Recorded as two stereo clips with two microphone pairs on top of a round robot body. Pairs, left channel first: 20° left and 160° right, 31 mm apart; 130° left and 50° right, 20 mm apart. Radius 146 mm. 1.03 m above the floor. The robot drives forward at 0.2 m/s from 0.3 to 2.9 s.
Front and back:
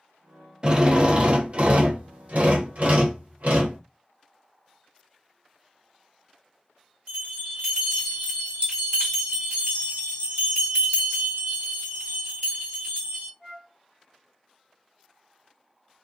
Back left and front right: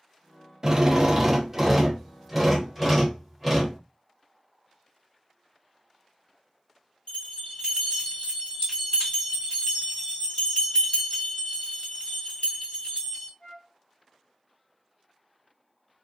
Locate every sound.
0.6 s a drill: 105° right, 0.6 m; by 3.8 s 140° right, 0.8 m
7.1 s a bell: 165° left, 1.8 m
13.4 s a flute: 140° left, 1.2 m